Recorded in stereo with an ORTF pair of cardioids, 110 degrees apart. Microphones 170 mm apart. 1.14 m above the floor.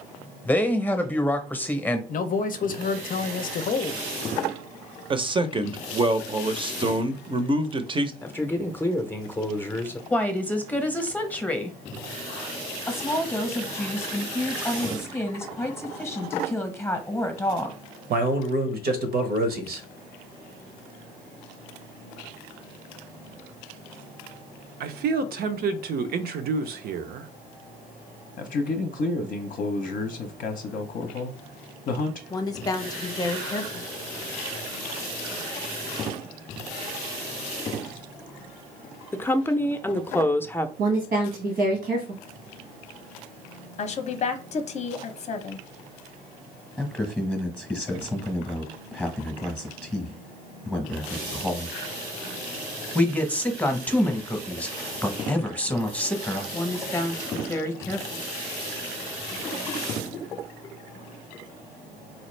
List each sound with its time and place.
0.5 s a man speaking: 10° left, 0.8 m
2.1 s a man speaking: 55° left, 0.6 m
5.1 s a man speaking: 30° right, 0.6 m
8.2 s a man speaking: 10° left, 0.7 m
10.1 s a woman speaking: 10° left, 0.8 m
12.9 s a woman speaking: 15° left, 0.9 m
18.1 s a man speaking: 70° right, 0.8 m
24.8 s a man speaking: 70° right, 0.6 m
28.4 s a man speaking: 50° left, 0.7 m
32.3 s a woman speaking: 25° left, 0.8 m
39.1 s a woman speaking: 15° left, 0.5 m
40.8 s a woman speaking: 70° right, 1.0 m
43.8 s a woman speaking: 40° left, 0.7 m
46.8 s a man speaking: 5° left, 0.9 m
53.0 s a man speaking: 10° left, 0.9 m
56.5 s a woman speaking: 15° left, 0.9 m